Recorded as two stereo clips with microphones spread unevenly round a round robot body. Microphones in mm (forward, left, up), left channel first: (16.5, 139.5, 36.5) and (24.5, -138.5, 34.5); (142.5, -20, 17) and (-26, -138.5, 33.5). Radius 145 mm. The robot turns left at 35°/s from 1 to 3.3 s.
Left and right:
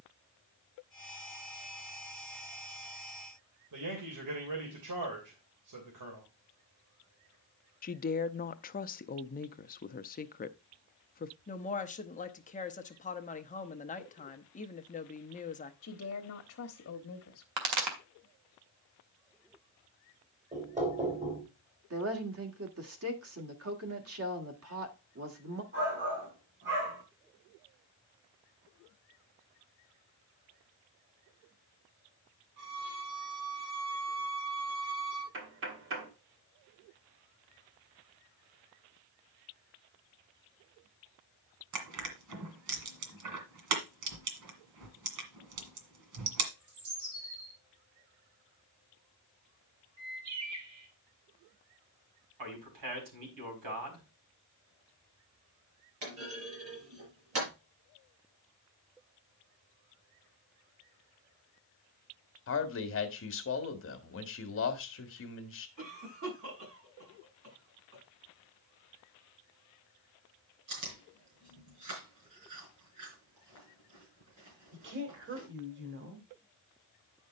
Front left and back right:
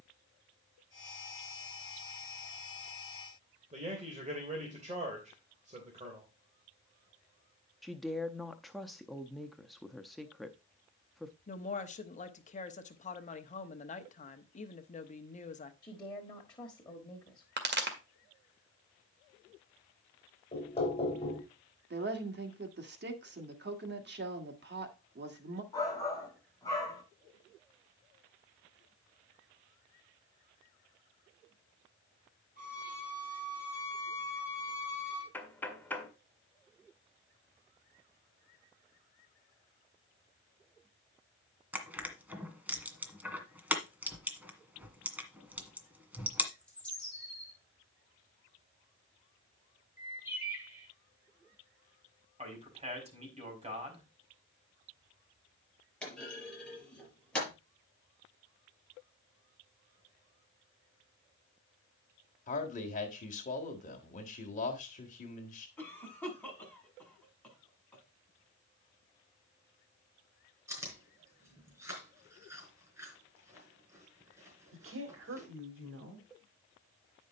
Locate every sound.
3.7 s a man speaking: 85° right, 3 m
7.8 s a woman speaking: 120° left, 0.6 m
11.5 s a woman speaking: 45° left, 0.9 m
15.8 s a woman speaking: 95° left, 1.2 m
17.6 s a pop: 110° right, 1.9 m
20.5 s knocking: 25° right, 3.5 m
21.9 s a woman speaking: 115° right, 1.8 m
25.7 s a shout: 40° right, 5.5 m
32.6 s a violin: 95° right, 3.5 m
35.3 s knocking: 45° right, 2.0 m
41.7 s crushing: 65° right, 1.8 m
46.6 s a bird: 50° right, 8.5 m
50.0 s a bird: 65° right, 3.5 m
52.4 s a man speaking: 85° right, 5 m
56.0 s a clunk: 50° right, 6 m
62.5 s a man speaking: 70° left, 1.6 m
65.8 s a cough: 45° right, 6 m
70.7 s chewing: 70° right, 4.5 m
74.7 s a woman speaking: 135° right, 1.9 m